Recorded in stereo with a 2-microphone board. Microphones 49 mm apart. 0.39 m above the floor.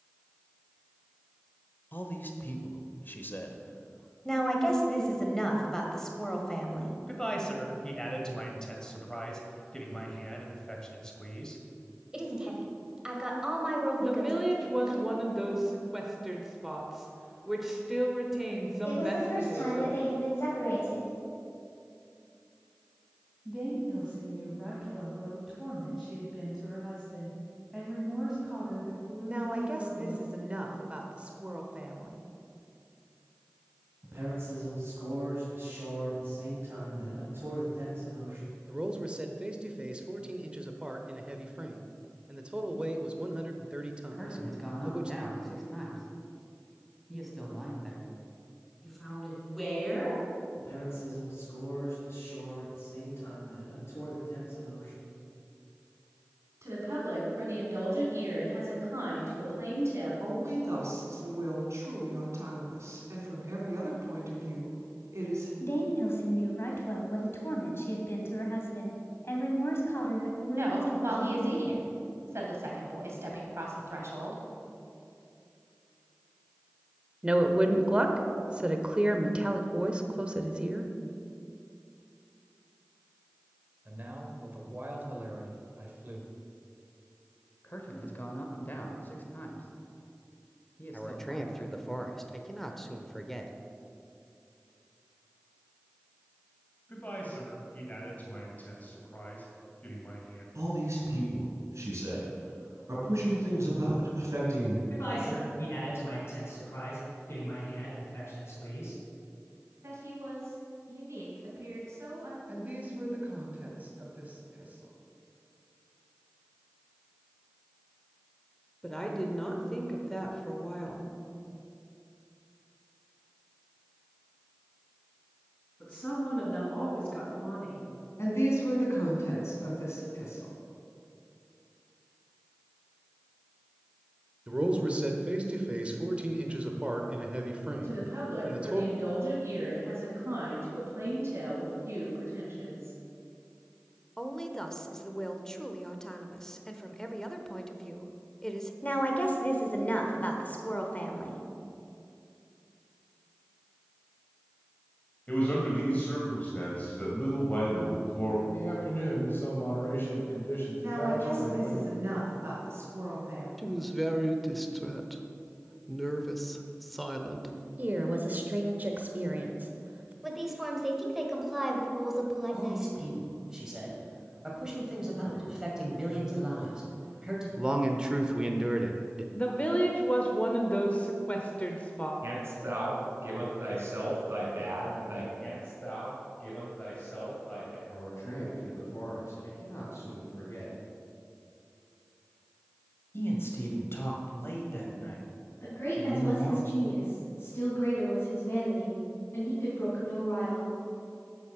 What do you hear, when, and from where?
1.9 s a man speaking: 45° left (ahead or behind), 1.1 m
4.2 s a woman speaking: 10° left (ahead or behind), 1.8 m
7.1 s a man speaking: 15° left (ahead or behind), 1.7 m
12.1 s a woman speaking: 15° right (ahead or behind), 2 m
14.0 s a woman speaking: 5° right (ahead or behind), 1.0 m
18.8 s a woman speaking: 60° left (ahead or behind), 2.5 m
23.4 s a woman speaking: 5° right (ahead or behind), 2 m
29.3 s a woman speaking: 25° right (ahead or behind), 1.0 m
34.0 s a man speaking: 50° right (ahead or behind), 2.5 m
38.7 s a man speaking: 20° right (ahead or behind), 1.0 m
44.1 s a man speaking: centre (ahead or behind), 2 m
48.8 s a woman speaking: 5° left (ahead or behind), 4 m
50.6 s a man speaking: 55° left (ahead or behind), 4.5 m
56.6 s a woman speaking: 70° right (ahead or behind), 4 m
60.2 s a woman speaking: 75° right (ahead or behind), 3.5 m
65.6 s a woman speaking: 60° left (ahead or behind), 2 m
70.5 s a woman speaking: 65° right (ahead or behind), 2.5 m
77.2 s a woman speaking: 20° right (ahead or behind), 0.9 m
83.8 s a man speaking: 40° right (ahead or behind), 1.6 m
87.6 s a man speaking: 40° left (ahead or behind), 1.5 m
90.9 s a man speaking: 5° left (ahead or behind), 0.8 m
96.9 s a man speaking: 35° left (ahead or behind), 2.5 m
100.5 s a man speaking: 80° right, 4 m
104.9 s a man speaking: 60° left (ahead or behind), 4 m
109.8 s a woman speaking: 70° right (ahead or behind), 3.5 m
112.5 s a woman speaking: 35° right (ahead or behind), 2.5 m
118.8 s a woman speaking: 10° left (ahead or behind), 1.0 m
125.8 s a woman speaking: 25° left (ahead or behind), 3.5 m
128.2 s a woman speaking: 70° left (ahead or behind), 3 m
134.5 s a man speaking: 25° right (ahead or behind), 1.2 m
137.8 s a woman speaking: 60° right (ahead or behind), 3 m
144.2 s a woman speaking: 10° left (ahead or behind), 0.8 m
148.8 s a woman speaking: 35° left (ahead or behind), 1.3 m
155.3 s a man speaking: 30° left (ahead or behind), 1.8 m
158.4 s a man speaking: 50° left (ahead or behind), 2.5 m
160.8 s a woman speaking: 55° right (ahead or behind), 4 m
163.6 s a woman speaking: centre (ahead or behind), 0.9 m
167.8 s a woman speaking: 35° right (ahead or behind), 1.0 m
170.2 s a woman speaking: 5° right (ahead or behind), 1.6 m
172.5 s a man speaking: 15° right (ahead or behind), 2 m
177.6 s a man speaking: 15° right (ahead or behind), 0.8 m
179.3 s a woman speaking: 30° left (ahead or behind), 0.8 m
182.2 s a man speaking: 60° right (ahead or behind), 3 m
185.4 s a man speaking: 25° left (ahead or behind), 2 m
187.9 s a man speaking: 65° left (ahead or behind), 3 m
193.1 s a man speaking: 55° left (ahead or behind), 2 m
195.6 s a woman speaking: 50° left (ahead or behind), 3.5 m